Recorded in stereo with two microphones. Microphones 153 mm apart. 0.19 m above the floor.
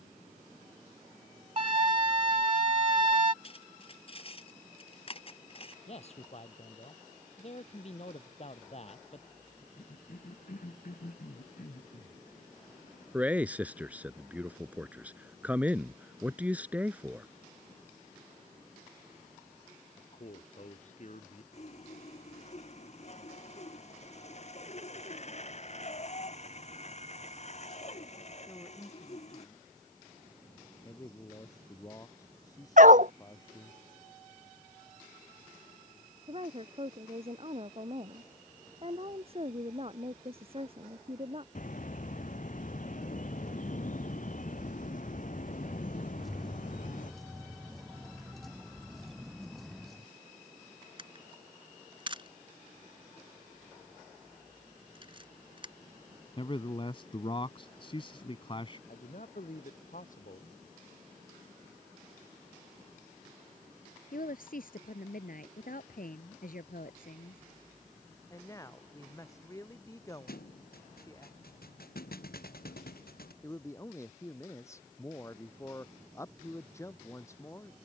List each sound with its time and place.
1.6 s a flute: 35° right (ahead or behind)
3.4 s cutlery clinking: 40° left (ahead or behind)
5.9 s a man speaking: 45° left (ahead or behind)
9.8 s a cough: 65° left (ahead or behind)
13.1 s a man speaking: 10° right (ahead or behind)
20.0 s a man speaking: 50° left (ahead or behind)
21.5 s sawing: 50° left (ahead or behind)
28.5 s a woman speaking: 25° left (ahead or behind)
30.9 s a man speaking: 25° left (ahead or behind)
32.8 s a dog barking: 60° right (ahead or behind)
36.3 s a woman speaking: 40° right (ahead or behind)
41.5 s a bird: 55° left (ahead or behind)
46.1 s keys jangling: centre (ahead or behind)
51.0 s a camera shutter: 35° right (ahead or behind)
56.4 s a man speaking: 35° left (ahead or behind)
58.9 s a man speaking: 60° left (ahead or behind)
64.1 s a woman speaking: 70° left (ahead or behind)
68.3 s a woman speaking: 20° left (ahead or behind)
70.3 s a thud: 85° left
73.4 s a man speaking: 20° left (ahead or behind)